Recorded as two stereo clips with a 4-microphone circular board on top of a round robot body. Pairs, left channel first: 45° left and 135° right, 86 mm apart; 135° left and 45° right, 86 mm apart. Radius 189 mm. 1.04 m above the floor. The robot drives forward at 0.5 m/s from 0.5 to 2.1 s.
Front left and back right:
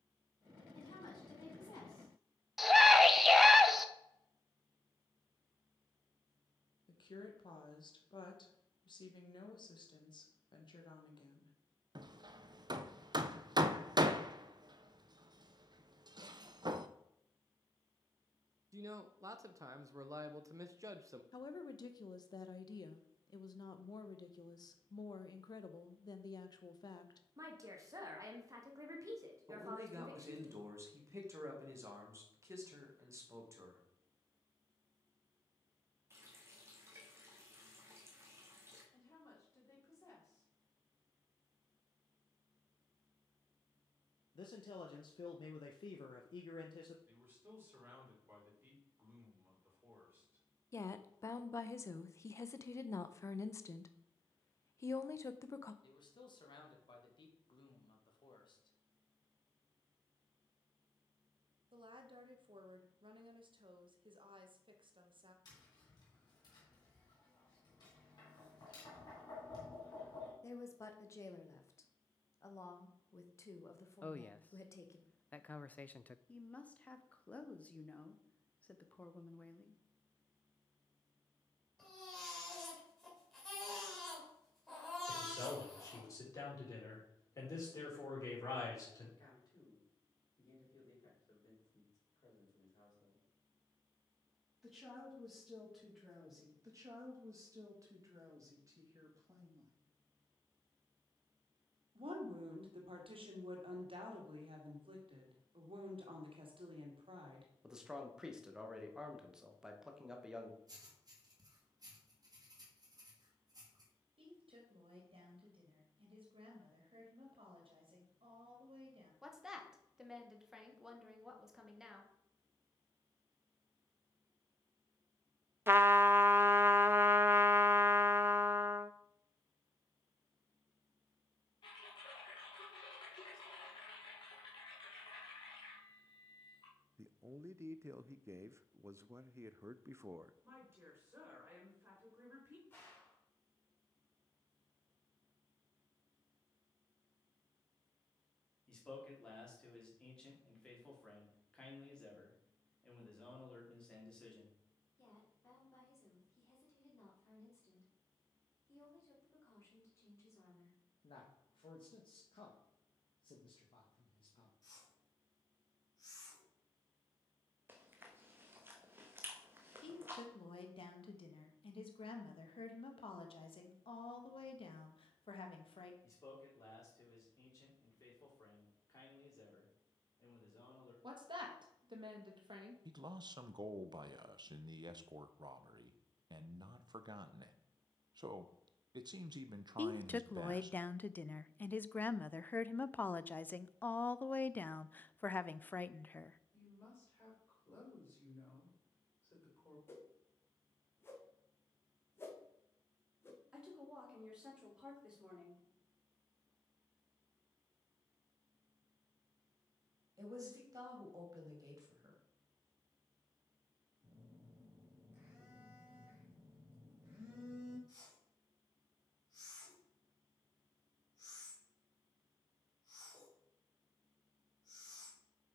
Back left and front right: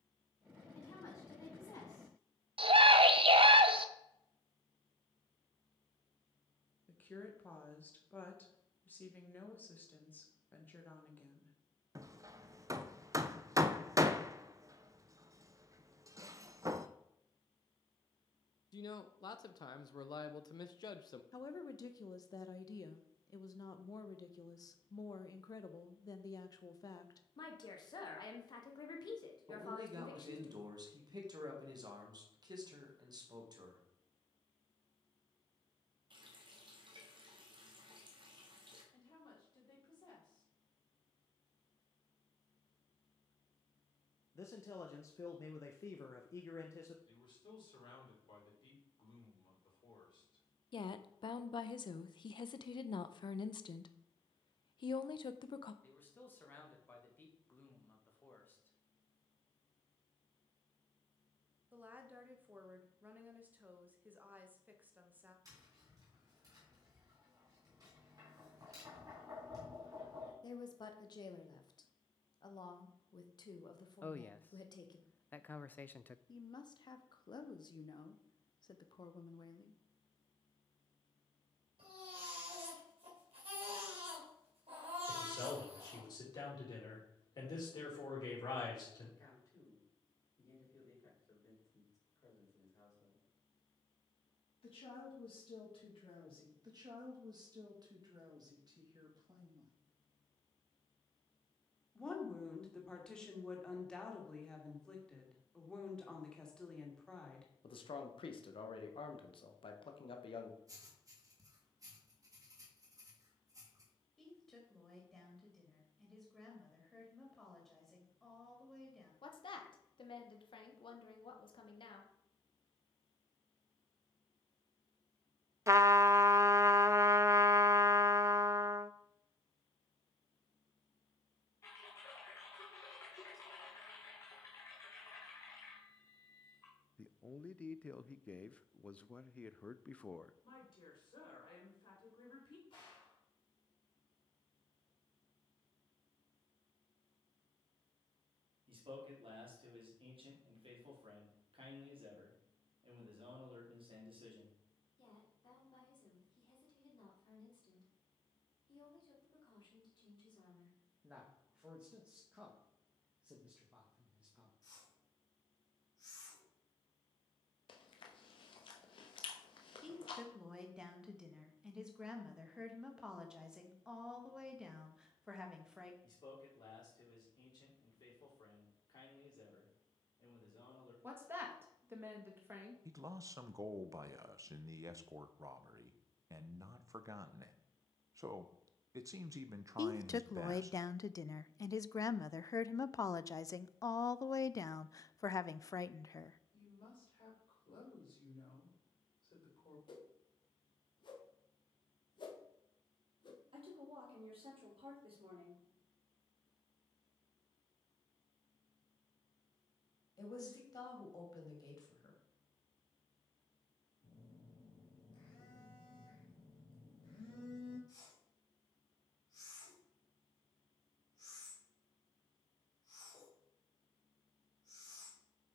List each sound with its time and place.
0.8 s a woman speaking: 80° left, 5 m; by 2.1 s 90° left, 4.5 m
2.6 s a scream: 45° right, 0.7 m
6.9 s a woman speaking: 65° left, 1.7 m
11.9 s hammering: 100° right, 0.5 m
18.7 s a man speaking: 175° left, 0.6 m
21.3 s a woman speaking: 85° left, 0.8 m
27.4 s a woman speaking: 175° left, 1.6 m
29.5 s a man speaking: 80° right, 1.9 m
36.1 s a running tap: 75° right, 1.3 m
38.9 s a woman speaking: 100° left, 3.5 m
44.4 s a man speaking: 75° left, 0.6 m
47.1 s a man speaking: 160° left, 3.5 m
50.7 s a woman speaking: 100° left, 0.6 m
55.8 s a man speaking: 70° left, 1.9 m
61.7 s a woman speaking: 115° right, 1.2 m
65.5 s tapping: 5° left, 3.5 m
70.4 s a woman speaking: 100° left, 1.3 m
74.0 s a man speaking: 95° left, 0.5 m
76.3 s a woman speaking: 115° left, 0.9 m
81.8 s a baby crying: 40° right, 3.5 m
85.1 s a man speaking: 95° left, 4 m
89.2 s a man speaking: 85° left, 4 m
94.6 s a woman speaking: 140° left, 3 m
96.6 s a woman speaking: 85° right, 2.5 m
102.0 s a woman speaking: 145° right, 1.9 m
107.6 s a man speaking: 145° left, 1.2 m
110.7 s writing: 95° right, 2.5 m
114.2 s a woman speaking: 140° right, 2 m
119.2 s a woman speaking: 140° left, 1.4 m
125.7 s a trumpet: 85° right, 0.5 m
131.6 s typing on a keyboard: 75° left, 0.8 m
137.0 s a man speaking: 160° right, 0.5 m
140.4 s a woman speaking: 160° left, 4 m
142.7 s a gunshot: 110° left, 4 m
148.7 s a man speaking: 35° right, 2.5 m
155.0 s a woman speaking: 100° left, 3 m
161.0 s a man speaking: 30° left, 1.5 m
164.6 s a whoosh: 90° left, 3 m
167.7 s chewing: 160° left, 1.0 m
169.8 s a woman speaking: 35° left, 1.3 m
176.0 s a man speaking: 95° left, 4 m
181.0 s a woman speaking: 110° right, 1.9 m
182.8 s a man speaking: 100° right, 0.6 m
189.8 s a woman speaking: 105° left, 0.5 m
196.5 s a woman speaking: 110° left, 4 m
199.9 s a whoosh: 105° left, 1.3 m
203.5 s a woman speaking: 55° right, 3 m
210.2 s a woman speaking: straight behind, 3 m
214.0 s a phone buzzing: 160° left, 1.5 m
217.9 s a whoosh: 90° left, 4.5 m